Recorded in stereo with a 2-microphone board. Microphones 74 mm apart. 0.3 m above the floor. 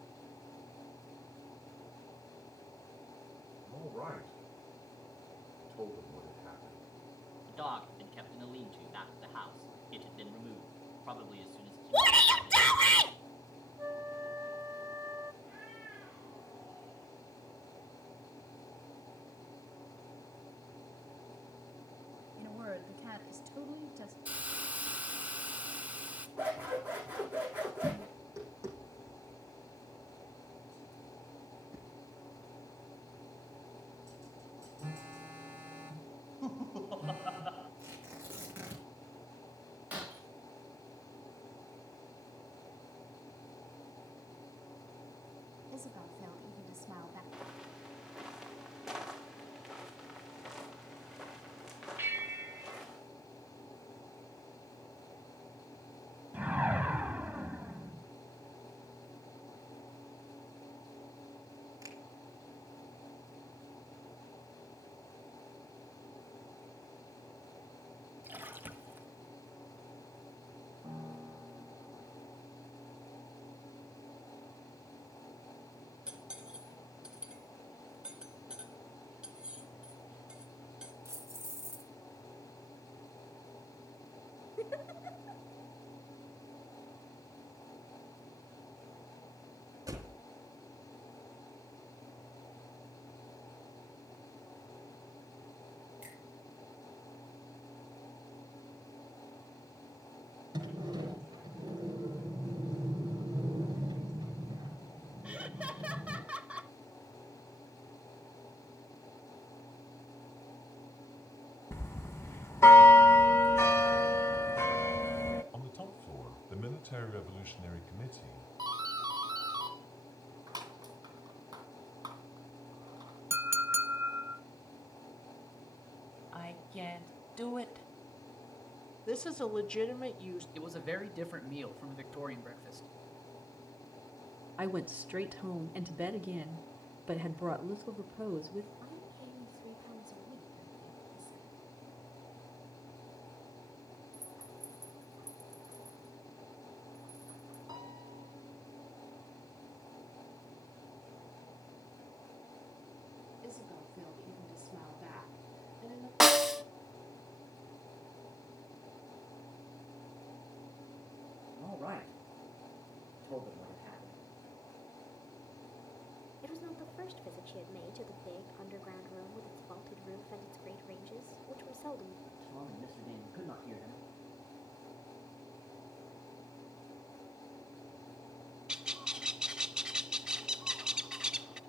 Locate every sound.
3.6 s a man speaking: 10° right (ahead or behind), 9 m
7.5 s a man speaking: 10° right (ahead or behind), 2.5 m
11.9 s a shout: 20° left (ahead or behind), 1.0 m
13.8 s a flute: 40° right (ahead or behind), 0.7 m
15.4 s a cat meowing: 5° right (ahead or behind), 9 m
22.4 s a woman speaking: 40° right (ahead or behind), 1.7 m
24.2 s a hiss: 20° right (ahead or behind), 1.3 m
26.4 s scissors: 20° right (ahead or behind), 8 m
28.1 s tapping: 40° right (ahead or behind), 6 m
34.8 s a phone buzzing: 25° right (ahead or behind), 3.5 m
36.4 s laughter: 5° left (ahead or behind), 1.1 m
37.8 s tearing paper: 30° right (ahead or behind), 6 m
39.9 s breaking glass: 20° right (ahead or behind), 4.5 m
45.7 s a woman speaking: 40° right (ahead or behind), 2 m
47.3 s footsteps: 10° right (ahead or behind), 2 m; by 53.0 s centre (ahead or behind), 6 m
52.0 s a bell: 30° right (ahead or behind), 0.8 m
56.3 s a whoosh: 25° right (ahead or behind), 0.8 m
61.8 s a finger snap: 55° right (ahead or behind), 2.5 m
68.2 s a splash: 25° right (ahead or behind), 1.1 m
70.8 s a piano: 50° right (ahead or behind), 4.5 m
76.1 s cutlery clinking: 10° right (ahead or behind), 2.0 m
81.0 s keys jangling: 40° right (ahead or behind), 2.5 m
84.6 s a giggle: 35° left (ahead or behind), 1.0 m
89.9 s a door slam: 55° right (ahead or behind), 2.5 m
96.0 s a finger snap: 15° right (ahead or behind), 7.5 m
100.5 s a sliding door: 70° right (ahead or behind), 4.5 m
105.2 s laughter: 15° right (ahead or behind), 0.8 m
111.7 s a bell: 35° left (ahead or behind), 1.0 m
115.5 s a man speaking: 25° left (ahead or behind), 1.4 m
118.6 s a doorbell: 65° right (ahead or behind), 3 m
123.3 s a clink: 35° right (ahead or behind), 0.6 m
126.3 s a woman speaking: 20° left (ahead or behind), 1.9 m
129.1 s a woman speaking: 15° left (ahead or behind), 0.9 m
130.6 s a man speaking: 5° left (ahead or behind), 1.3 m
134.6 s a woman speaking: 25° right (ahead or behind), 0.9 m
138.8 s a woman speaking: 70° right (ahead or behind), 3.5 m
144.1 s a rattle: 65° right (ahead or behind), 2.0 m
147.7 s a piano: 65° right (ahead or behind), 2.5 m
153.4 s a woman speaking: 10° right (ahead or behind), 5.5 m
156.2 s a snare drum: 5° right (ahead or behind), 0.8 m
161.6 s a man speaking: 35° right (ahead or behind), 7 m
166.4 s a woman speaking: 20° left (ahead or behind), 1.0 m
172.2 s a man speaking: 20° right (ahead or behind), 2 m
178.7 s a bird: 10° right (ahead or behind), 0.7 m